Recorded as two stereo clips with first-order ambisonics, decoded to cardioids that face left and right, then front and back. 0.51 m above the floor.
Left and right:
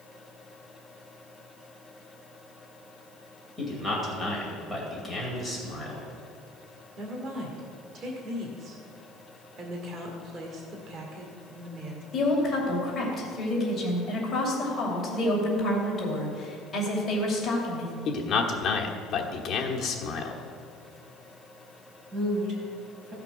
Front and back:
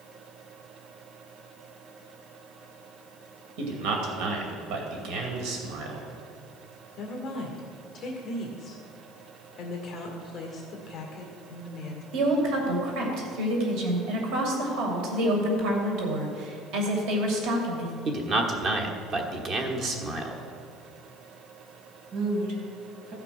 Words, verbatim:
He did not deny it, but began to smile. Never mind. Take these. And the Count placed the packet in the man's... The old couple crept through the kitchen and across the hall to the open parlor door, as if they were stopping it. He did not deny it, but began to smile. Moved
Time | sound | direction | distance
3.6 | a man speaking | 175° right | 2 m
7.0 | a woman speaking | 55° right | 1.8 m
12.1 | a woman speaking | 165° left | 2.5 m
18.1 | a man speaking | 135° left | 1.2 m
22.1 | a woman speaking | 145° right | 3 m